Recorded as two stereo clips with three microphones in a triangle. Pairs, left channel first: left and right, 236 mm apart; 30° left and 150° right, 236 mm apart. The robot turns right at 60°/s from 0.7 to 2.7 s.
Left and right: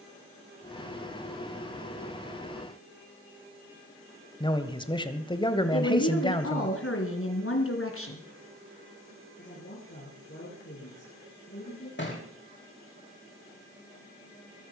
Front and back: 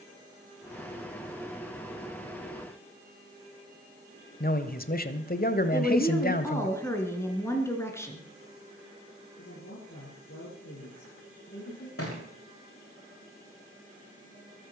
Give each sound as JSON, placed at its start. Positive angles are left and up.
{"t": 4.4, "sound": "a man speaking", "azimuth_deg": 30, "distance_m": 1.2}
{"t": 5.7, "sound": "a woman speaking", "azimuth_deg": 110, "distance_m": 3.0}
{"t": 9.4, "sound": "a woman speaking", "azimuth_deg": 60, "distance_m": 5.5}
{"t": 12.0, "sound": "a thud", "azimuth_deg": 50, "distance_m": 5.5}